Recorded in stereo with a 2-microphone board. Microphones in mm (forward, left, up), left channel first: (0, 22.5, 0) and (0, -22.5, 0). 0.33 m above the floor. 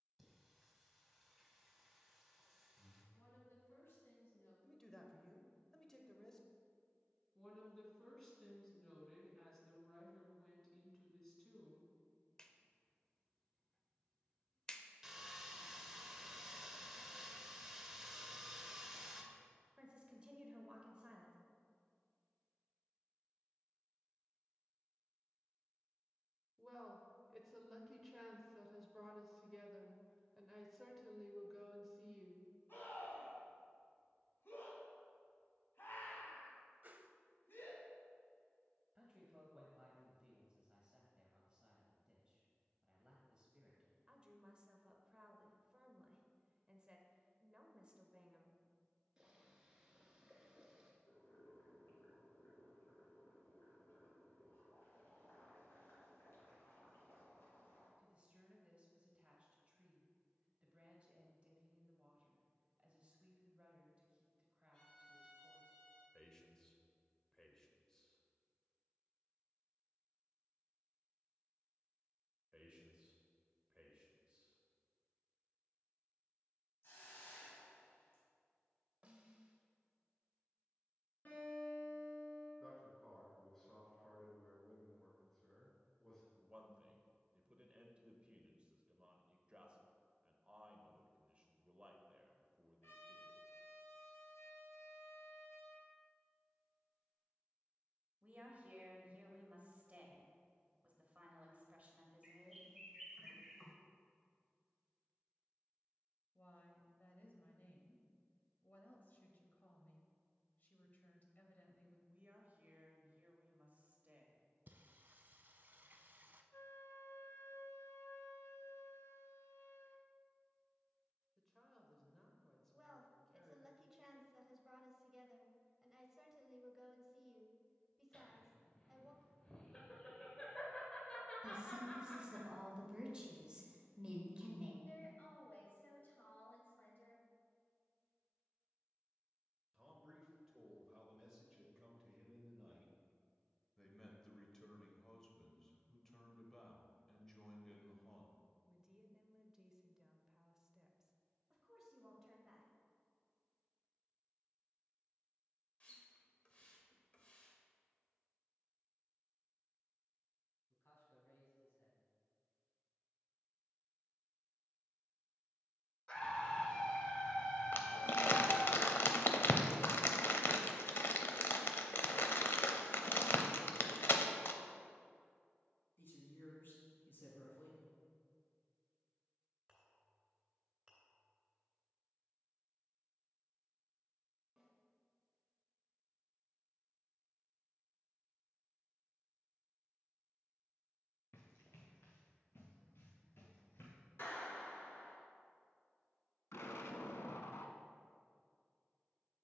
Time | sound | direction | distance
0.2 | singing | centre (ahead or behind) | 1.8 m
3.1 | a woman speaking | 65° left (ahead or behind) | 2.5 m
4.6 | a man speaking | 10° left (ahead or behind) | 1.0 m
7.3 | a woman speaking | 10° left (ahead or behind) | 3 m
12.4 | a clap | 15° left (ahead or behind) | 0.6 m
15.0 | sawing | 10° right (ahead or behind) | 1.0 m
19.8 | a woman speaking | 25° right (ahead or behind) | 1.1 m
26.6 | a woman speaking | centre (ahead or behind) | 0.9 m
32.7 | a scream | 55° left (ahead or behind) | 2 m
36.8 | a whoosh | 40° right (ahead or behind) | 0.6 m
39.0 | a man speaking | 20° right (ahead or behind) | 1.4 m
44.1 | a woman speaking | 25° right (ahead or behind) | 0.9 m
49.2 | boiling | 15° right (ahead or behind) | 1.9 m
51.0 | boiling | 75° left (ahead or behind) | 3 m
58.0 | a woman speaking | 30° right (ahead or behind) | 2 m
64.7 | a violin | 20° left (ahead or behind) | 3 m
66.1 | a man speaking | 10° left (ahead or behind) | 0.9 m
72.5 | a man speaking | 25° right (ahead or behind) | 1.1 m
76.8 | a hiss | 55° left (ahead or behind) | 3 m
79.0 | a snare drum | 30° right (ahead or behind) | 1.1 m
81.2 | a guitar | 45° left (ahead or behind) | 3 m
82.6 | a man speaking | 5° left (ahead or behind) | 2 m
86.4 | a man speaking | 25° right (ahead or behind) | 1.0 m
92.8 | a trumpet | 80° left | 1.7 m
98.2 | a woman speaking | 35° right (ahead or behind) | 1.5 m
102.2 | a bird | centre (ahead or behind) | 1.6 m
106.3 | a woman speaking | 45° left (ahead or behind) | 1.2 m
112.1 | a woman speaking | 40° right (ahead or behind) | 1.2 m
114.7 | singing | 50° right (ahead or behind) | 0.6 m
116.5 | a flute | 75° left (ahead or behind) | 0.7 m
121.4 | a woman speaking | 5° left (ahead or behind) | 1.3 m
122.7 | a woman speaking | 10° right (ahead or behind) | 1.3 m
128.1 | laughter | 25° left (ahead or behind) | 1.3 m
131.4 | a woman speaking | 20° right (ahead or behind) | 1.5 m
134.8 | a woman speaking | 45° left (ahead or behind) | 2 m
139.7 | a man speaking | 10° right (ahead or behind) | 1.2 m
143.8 | a man speaking | 10° left (ahead or behind) | 1.3 m
148.7 | a woman speaking | 15° right (ahead or behind) | 0.9 m
151.5 | a woman speaking | 10° right (ahead or behind) | 1.6 m
155.8 | a splash | 30° left (ahead or behind) | 1.1 m
160.7 | a man speaking | 65° left (ahead or behind) | 2.5 m
166.1 | a scream | 25° left (ahead or behind) | 1.3 m
167.7 | crumpling | 55° left (ahead or behind) | 0.6 m
176.0 | a woman speaking | 50° left (ahead or behind) | 2.5 m
179.7 | a clink | 25° right (ahead or behind) | 2.5 m
184.6 | a snare drum | 10° right (ahead or behind) | 3 m
191.3 | running footsteps | 75° left (ahead or behind) | 1.8 m
194.2 | a clap | 55° left (ahead or behind) | 3 m
196.5 | an explosion | 85° left | 0.7 m